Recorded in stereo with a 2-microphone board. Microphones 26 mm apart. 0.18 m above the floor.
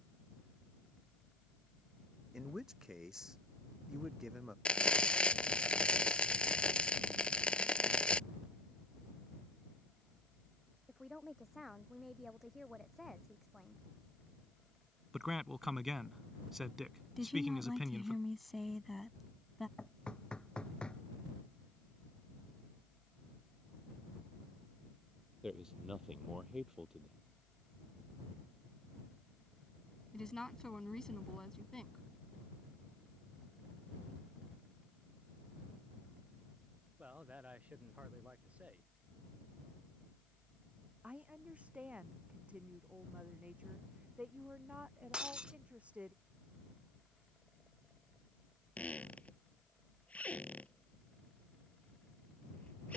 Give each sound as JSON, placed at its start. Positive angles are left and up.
{"t": 2.3, "sound": "a man speaking", "side_deg": -20}
{"t": 4.7, "sound": "frying", "side_deg": 55}
{"t": 10.9, "sound": "a woman speaking", "side_deg": 0}
{"t": 15.1, "sound": "a man speaking", "side_deg": -10}
{"t": 17.2, "sound": "a woman speaking", "side_deg": 5}
{"t": 19.8, "sound": "knocking", "side_deg": 45}
{"t": 25.4, "sound": "a man speaking", "side_deg": -25}
{"t": 30.1, "sound": "a woman speaking", "side_deg": 25}
{"t": 37.0, "sound": "a man speaking", "side_deg": -70}
{"t": 41.0, "sound": "a woman speaking", "side_deg": -65}
{"t": 45.1, "sound": "breaking glass", "side_deg": -40}
{"t": 48.8, "sound": "a squeak", "side_deg": 80}